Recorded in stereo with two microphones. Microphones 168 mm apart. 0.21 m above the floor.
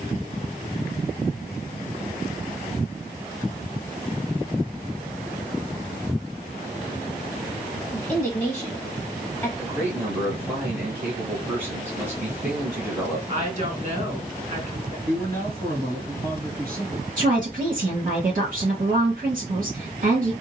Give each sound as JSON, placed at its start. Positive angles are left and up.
{"t": 7.9, "sound": "a woman speaking", "side_deg": 5, "distance_m": 1.1}
{"t": 9.6, "sound": "a man speaking", "side_deg": -15, "distance_m": 1.6}
{"t": 13.3, "sound": "a woman speaking", "side_deg": -45, "distance_m": 2.0}
{"t": 15.1, "sound": "a man speaking", "side_deg": -60, "distance_m": 3.0}
{"t": 17.2, "sound": "a woman speaking", "side_deg": -55, "distance_m": 2.5}